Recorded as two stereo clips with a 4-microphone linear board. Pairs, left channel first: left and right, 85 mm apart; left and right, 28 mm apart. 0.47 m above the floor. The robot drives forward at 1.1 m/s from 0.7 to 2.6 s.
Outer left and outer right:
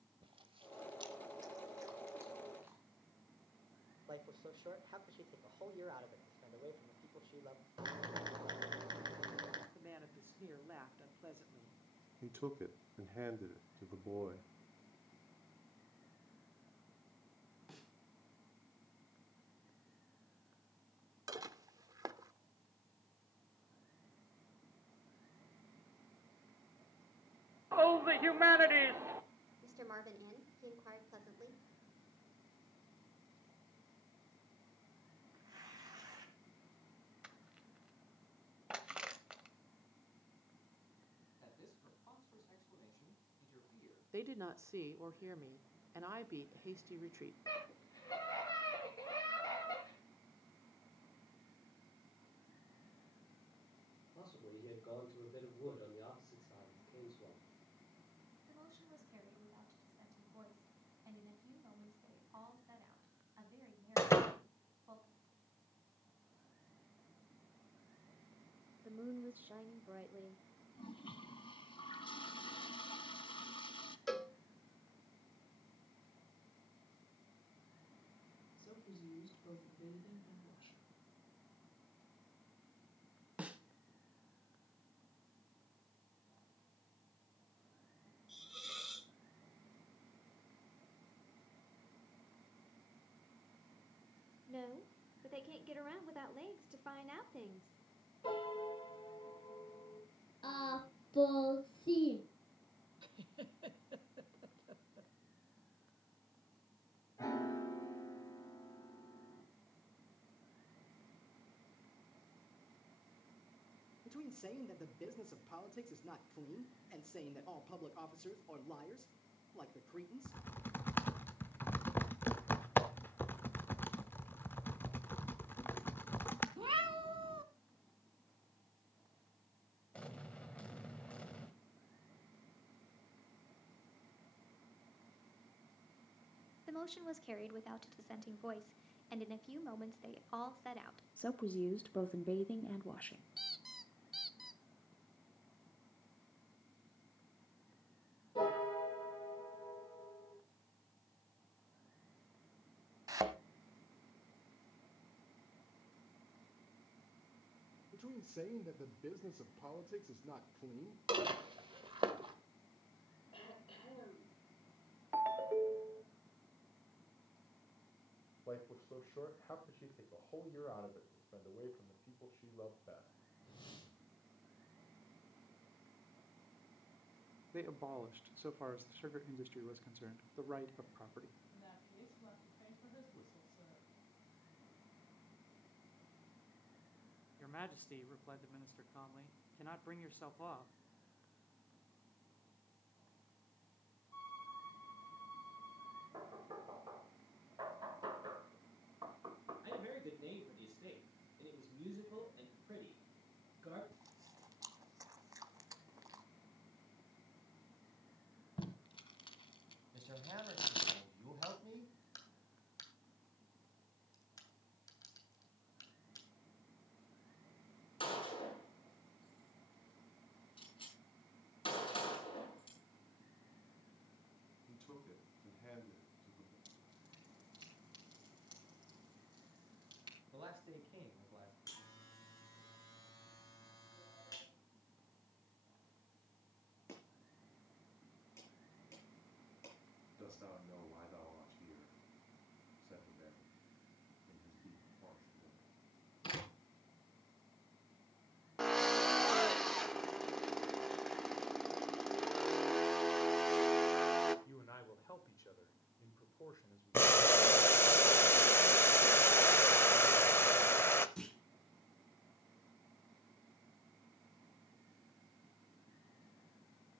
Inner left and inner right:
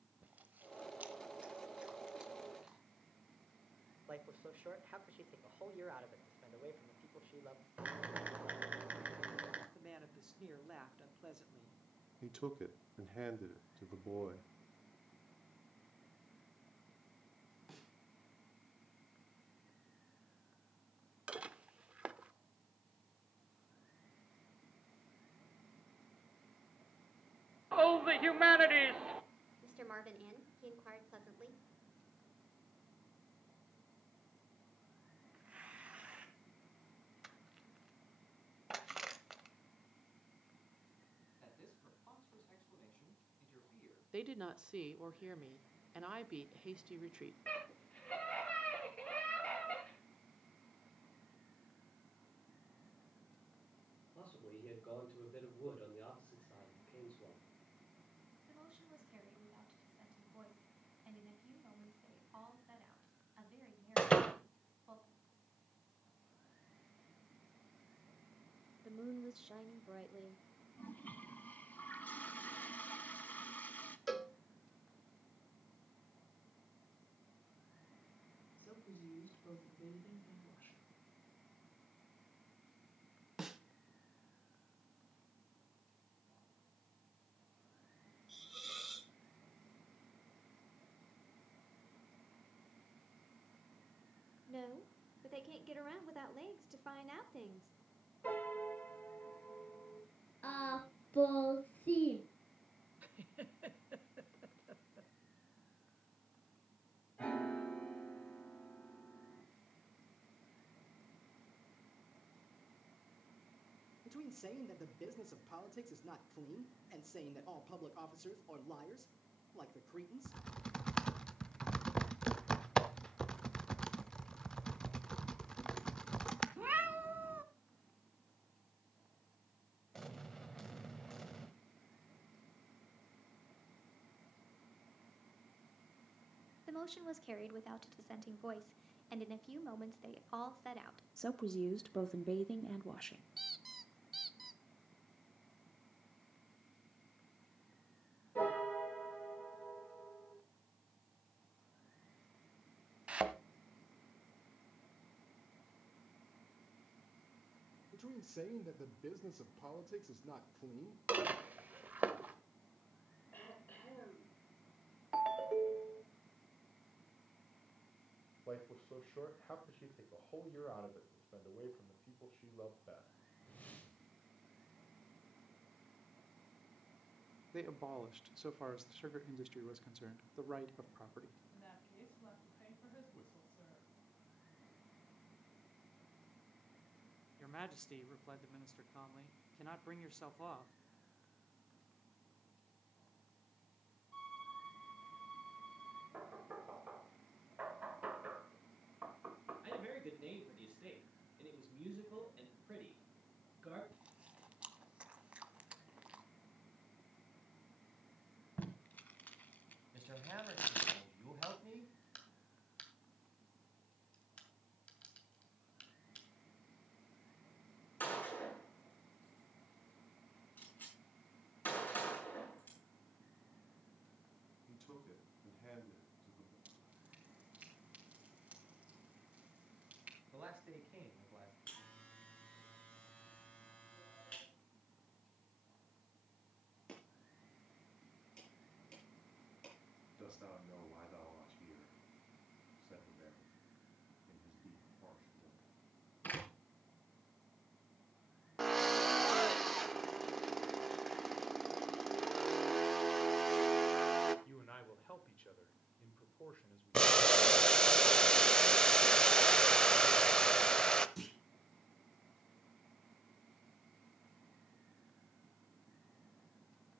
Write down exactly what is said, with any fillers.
Life was so short, how could she take a whole year out of it to spend away from the people she loved? The man of the sneer laughed unpleasantly. He took it and handed it to the boy. Oh, the humanities! Mister Marvin in? He inquired pleasantly. At this preposterous exclamation, interfered. They did not see or hear me, and I beat a hasty retreat. Possibly he had gone to a bit of wood on the opposite side of the cane swamp. The motion was carried without dissenting voice, and in a few moments they all set out, a very merry folk. The moon was shining brightly. Soap was used both in bathing and washing. No, but they can't get around without legs to find out things. Apple seed. Between saying that the business of politics is not clean and saying that all public officers are liars, like the Cretans. The motion was carried without a dissenting voice, and in a few moments they all set out. Soap was used both in bathing and washing. Between saying that the business of politics is not clean. Life was so short, how could she take a whole year out of it to spend away from the people she loved best? They abolished, so far as the sugar industry was concerned, the right of property. In that case, he'll have to pay for his whistle, sir. Your Majesty, replied the minister calmly, cannot bring yourself off. I had a very good name for the estate, and it was musical and pretty. Gar- Mister Hammerstein, will you help me? He took it and handed it to the boy. The last day came at last. Dost thou know why thou art here? Said the Baron, in his deep, harsh voice. You and I will help each other in proportion as we can.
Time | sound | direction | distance
0.2 | chewing | 70° right (ahead or behind) | 1.2 m
4.1 | a man speaking | 55° right (ahead or behind) | 1.5 m
7.8 | typing on a keyboard | 55° right (ahead or behind) | 2.0 m
9.8 | a man speaking | 20° right (ahead or behind) | 1.1 m
12.2 | a man speaking | 25° right (ahead or behind) | 0.8 m
17.7 | a snare drum | centre (ahead or behind) | 2 m
21.3 | dishes clattering | 40° right (ahead or behind) | 0.5 m
27.7 | a shout | 30° right (ahead or behind) | 0.8 m
29.6 | a woman speaking | 40° right (ahead or behind) | 1.8 m
35.3 | tearing paper | 45° right (ahead or behind) | 2.5 m
37.2 | crushing | 10° right (ahead or behind) | 1.2 m
41.4 | a man speaking | 40° left (ahead or behind) | 5 m
44.1 | a woman speaking | 30° right (ahead or behind) | 0.8 m
47.5 | a scream | 45° left (ahead or behind) | 9.5 m
54.1 | a man speaking | 45° left (ahead or behind) | 9.5 m
58.5 | a woman speaking | 35° right (ahead or behind) | 5 m
64.0 | a door slam | 35° left (ahead or behind) | 2.0 m
68.8 | a woman speaking | 20° right (ahead or behind) | 0.7 m
70.8 | a toilet flushing | 70° left (ahead or behind) | 0.7 m
74.1 | a cowbell | 5° left (ahead or behind) | 0.6 m
78.6 | a woman speaking | 75° left (ahead or behind) | 6 m
83.4 | a snare drum | 15° right (ahead or behind) | 1.2 m
88.3 | a hiss | centre (ahead or behind) | 1.4 m
94.5 | a woman speaking | 10° right (ahead or behind) | 1.1 m
98.2 | a piano | 70° left (ahead or behind) | 0.7 m
100.4 | singing | 60° left (ahead or behind) | 2 m
103.0 | a giggle | 65° right (ahead or behind) | 0.8 m
107.2 | a piano | 40° left (ahead or behind) | 3.5 m
114.0 | a man speaking | 10° left (ahead or behind) | 1.4 m
120.2 | typing on a keyboard | 25° left (ahead or behind) | 0.7 m
126.6 | a cat meowing | 70° right (ahead or behind) | 0.8 m
129.9 | an explosion | 15° left (ahead or behind) | 1.6 m
136.7 | a woman speaking | 5° left (ahead or behind) | 1.1 m
141.2 | a woman speaking | 15° left (ahead or behind) | 0.7 m
143.4 | a squeak | centre (ahead or behind) | 0.7 m
148.3 | a piano | 65° left (ahead or behind) | 6 m
153.1 | a thud | 40° right (ahead or behind) | 1.2 m
157.9 | a man speaking | 15° right (ahead or behind) | 1.1 m
161.1 | dishes clattering | 65° right (ahead or behind) | 1.3 m
163.3 | throat clearing | 85° left | 8 m
165.1 | a ringtone | 25° right (ahead or behind) | 0.6 m
168.5 | a man speaking | 30° left (ahead or behind) | 1.8 m
173.4 | a whoosh | 60° left (ahead or behind) | 2.5 m
177.5 | a man speaking | 20° right (ahead or behind) | 1.0 m
181.5 | a woman speaking | 55° left (ahead or behind) | 3 m
187.4 | a man speaking | 20° left (ahead or behind) | 0.8 m
194.1 | a violin | 25° left (ahead or behind) | 5.5 m
196.1 | knocking | 50° right (ahead or behind) | 2 m
199.6 | a man speaking | 40° right (ahead or behind) | 7 m
203.9 | chewing | 40° right (ahead or behind) | 0.8 m
208.6 | tape being pulled | 70° left (ahead or behind) | 1.1 m
209.9 | a man speaking | 55° right (ahead or behind) | 3 m
211.4 | a crack | 40° left (ahead or behind) | 2.5 m
218.0 | a gunshot | 80° left | 7.5 m
224.7 | a man speaking | 10° left (ahead or behind) | 5.5 m
226.7 | dripping | 55° right (ahead or behind) | 4.5 m
230.3 | a man speaking | 70° right (ahead or behind) | 4 m
231.7 | a buzzer | 40° left (ahead or behind) | 5 m
236.9 | chopping | 30° left (ahead or behind) | 8 m
240.2 | a man speaking | 30° right (ahead or behind) | 6.5 m
246.2 | a door slam | 80° left | 4 m
248.6 | a drill | 5° left (ahead or behind) | 1.0 m
254.4 | a man speaking | 40° left (ahead or behind) | 2 m
256.9 | boiling | 25° left (ahead or behind) | 0.8 m
261.2 | a clunk | 10° left (ahead or behind) | 2 m